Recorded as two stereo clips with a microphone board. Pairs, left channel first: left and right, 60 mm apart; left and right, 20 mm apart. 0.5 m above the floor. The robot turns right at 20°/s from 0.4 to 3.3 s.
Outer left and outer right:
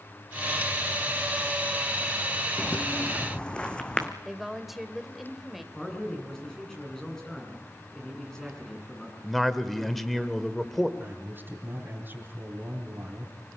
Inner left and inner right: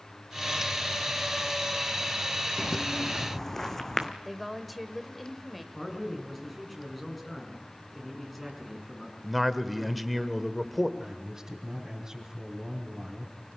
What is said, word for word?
They volunteered little information. Our reading was the feature of his own style, and he exacted it from us. Neither the engineer nor the report. This did not answer for a long while.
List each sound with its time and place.
2.6 s footsteps: 30° left (ahead or behind), 1.0 m; by 4.1 s 15° left (ahead or behind), 1.8 m
4.2 s a woman speaking: centre (ahead or behind), 1.7 m
5.7 s a man speaking: 10° left (ahead or behind), 6.5 m
9.2 s a man speaking: centre (ahead or behind), 1.4 m
11.0 s a man speaking: 35° right (ahead or behind), 3 m